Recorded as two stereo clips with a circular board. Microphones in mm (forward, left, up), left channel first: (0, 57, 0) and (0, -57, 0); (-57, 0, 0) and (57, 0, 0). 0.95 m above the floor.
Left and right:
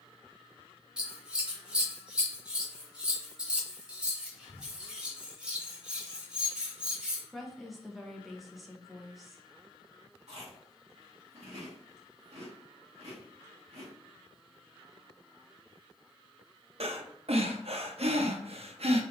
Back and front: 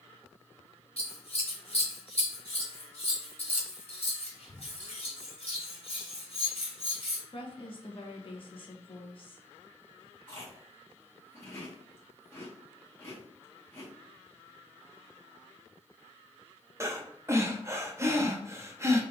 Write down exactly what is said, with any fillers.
Breath is the very basis of voice.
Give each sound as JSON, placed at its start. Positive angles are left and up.
{"t": 1.0, "sound": "scissors", "azimuth_deg": -170, "distance_m": 1.5}
{"t": 7.3, "sound": "a woman speaking", "azimuth_deg": 180, "distance_m": 1.0}
{"t": 10.3, "sound": "chewing", "azimuth_deg": -110, "distance_m": 1.7}
{"t": 16.8, "sound": "breathing", "azimuth_deg": -65, "distance_m": 0.6}